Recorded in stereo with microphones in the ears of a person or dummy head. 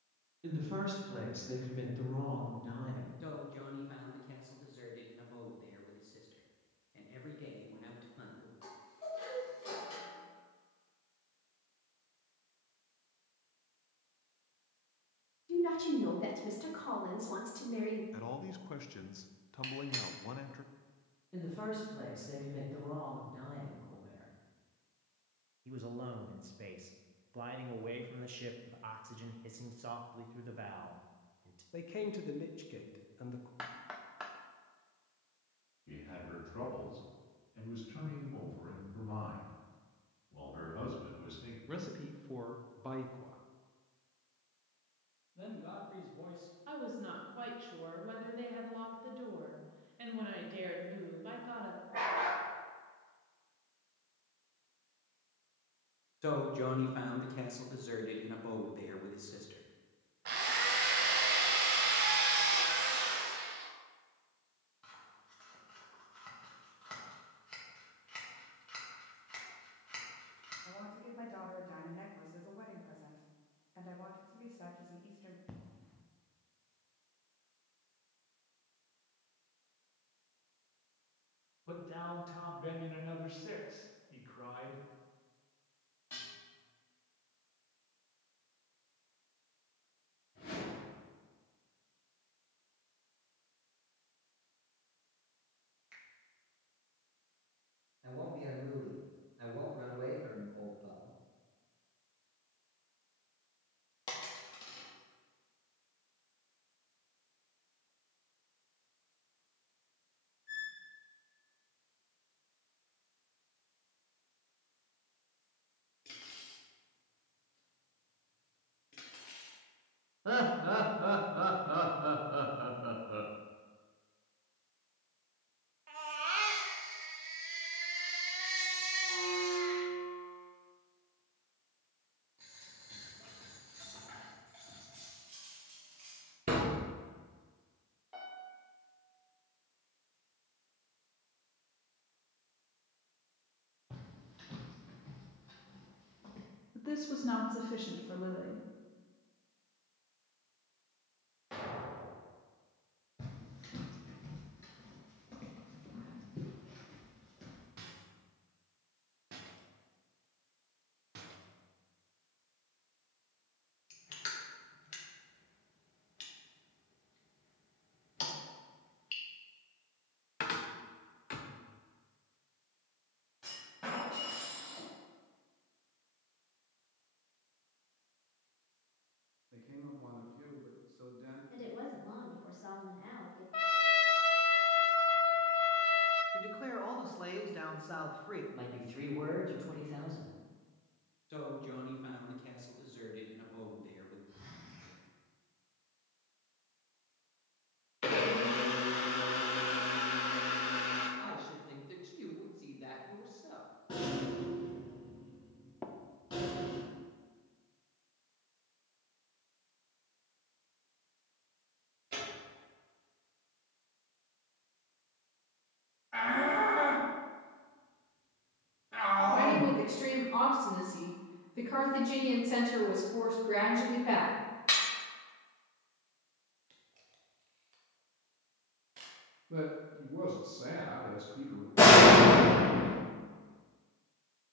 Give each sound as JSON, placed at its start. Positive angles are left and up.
{"t": 0.4, "sound": "a woman speaking", "side_deg": -40, "distance_m": 1.8}
{"t": 3.2, "sound": "a man speaking", "side_deg": 55, "distance_m": 1.1}
{"t": 8.6, "sound": "a chime", "side_deg": 30, "distance_m": 2.5}
{"t": 15.5, "sound": "a woman speaking", "side_deg": 65, "distance_m": 1.5}
{"t": 18.1, "sound": "a man speaking", "side_deg": 65, "distance_m": 0.5}
{"t": 19.6, "sound": "a gunshot", "side_deg": -20, "distance_m": 0.6}
{"t": 21.3, "sound": "a woman speaking", "side_deg": 10, "distance_m": 1.6}
{"t": 25.6, "sound": "a man speaking", "side_deg": -40, "distance_m": 0.6}
{"t": 31.7, "sound": "a man speaking", "side_deg": 50, "distance_m": 0.7}
{"t": 33.6, "sound": "knocking", "side_deg": -5, "distance_m": 0.7}
{"t": 35.9, "sound": "a man speaking", "side_deg": 75, "distance_m": 2.5}
{"t": 41.7, "sound": "a man speaking", "side_deg": 0, "distance_m": 0.8}
{"t": 45.4, "sound": "a man speaking", "side_deg": 40, "distance_m": 3.0}
{"t": 46.7, "sound": "a woman speaking", "side_deg": -40, "distance_m": 1.2}
{"t": 51.9, "sound": "a dog barking", "side_deg": -40, "distance_m": 1.9}
{"t": 56.2, "sound": "a man speaking", "side_deg": 55, "distance_m": 1.0}
{"t": 60.2, "sound": "a drill", "side_deg": -50, "distance_m": 0.6}
{"t": 64.8, "sound": "scissors", "side_deg": 5, "distance_m": 1.7}
{"t": 70.7, "sound": "a woman speaking", "side_deg": 20, "distance_m": 1.8}
{"t": 75.5, "sound": "an explosion", "side_deg": 0, "distance_m": 0.6}
{"t": 81.7, "sound": "a man speaking", "side_deg": 70, "distance_m": 1.9}
{"t": 86.1, "sound": "dishes clattering", "side_deg": 15, "distance_m": 1.9}
{"t": 90.3, "sound": "a whoosh", "side_deg": 50, "distance_m": 2.0}
{"t": 95.9, "sound": "a finger snap", "side_deg": -5, "distance_m": 1.8}
{"t": 98.0, "sound": "a man speaking", "side_deg": -65, "distance_m": 1.8}
{"t": 104.1, "sound": "a dropped coin", "side_deg": 20, "distance_m": 1.2}
{"t": 110.5, "sound": "a squeak", "side_deg": 55, "distance_m": 2.0}
{"t": 116.0, "sound": "cutlery clinking", "side_deg": 45, "distance_m": 1.4}
{"t": 120.2, "sound": "laughter", "side_deg": -75, "distance_m": 1.0}
{"t": 125.9, "sound": "a baby crying", "side_deg": -40, "distance_m": 0.8}
{"t": 129.1, "sound": "a violin", "side_deg": 30, "distance_m": 1.1}
{"t": 132.4, "sound": "a dropped coin", "side_deg": -15, "distance_m": 2.5}
{"t": 134.9, "sound": "cutlery clinking", "side_deg": -30, "distance_m": 1.0}
{"t": 136.5, "sound": "a thud", "side_deg": -35, "distance_m": 1.6}
{"t": 138.1, "sound": "a piano", "side_deg": -5, "distance_m": 1.5}
{"t": 143.9, "sound": "footsteps", "side_deg": -5, "distance_m": 1.9}
{"t": 146.8, "sound": "a woman speaking", "side_deg": 20, "distance_m": 0.8}
{"t": 151.5, "sound": "an explosion", "side_deg": -5, "distance_m": 1.5}
{"t": 153.2, "sound": "footsteps", "side_deg": 25, "distance_m": 1.8}
{"t": 157.8, "sound": "a rattle", "side_deg": -55, "distance_m": 0.8}
{"t": 163.9, "sound": "crushing", "side_deg": 40, "distance_m": 1.4}
{"t": 170.4, "sound": "a cupboard door", "side_deg": 45, "distance_m": 0.7}
{"t": 173.4, "sound": "a clunk", "side_deg": 5, "distance_m": 3.0}
{"t": 174.8, "sound": "tapping", "side_deg": -5, "distance_m": 3.0}
{"t": 179.5, "sound": "a man speaking", "side_deg": -70, "distance_m": 1.4}
{"t": 181.5, "sound": "a woman speaking", "side_deg": 60, "distance_m": 1.3}
{"t": 183.5, "sound": "a trumpet", "side_deg": 25, "distance_m": 0.6}
{"t": 186.3, "sound": "a man speaking", "side_deg": 10, "distance_m": 1.0}
{"t": 188.5, "sound": "a man speaking", "side_deg": 0, "distance_m": 2.0}
{"t": 191.3, "sound": "a man speaking", "side_deg": 35, "distance_m": 2.0}
{"t": 194.3, "sound": "a zipper", "side_deg": -10, "distance_m": 3.0}
{"t": 198.0, "sound": "a blender", "side_deg": 35, "distance_m": 1.0}
{"t": 201.2, "sound": "a woman speaking", "side_deg": 30, "distance_m": 2.5}
{"t": 203.9, "sound": "a rattle", "side_deg": 25, "distance_m": 1.5}
{"t": 205.8, "sound": "tapping", "side_deg": 10, "distance_m": 0.5}
{"t": 212.1, "sound": "tearing paper", "side_deg": -45, "distance_m": 1.7}
{"t": 216.1, "sound": "a shout", "side_deg": 0, "distance_m": 2.5}
{"t": 219.3, "sound": "a woman speaking", "side_deg": 30, "distance_m": 2.0}
{"t": 224.7, "sound": "breaking glass", "side_deg": 15, "distance_m": 1.7}
{"t": 226.7, "sound": "a camera shutter", "side_deg": -35, "distance_m": 0.9}
{"t": 229.5, "sound": "a man speaking", "side_deg": -55, "distance_m": 0.9}
{"t": 231.8, "sound": "a door slam", "side_deg": 15, "distance_m": 1.1}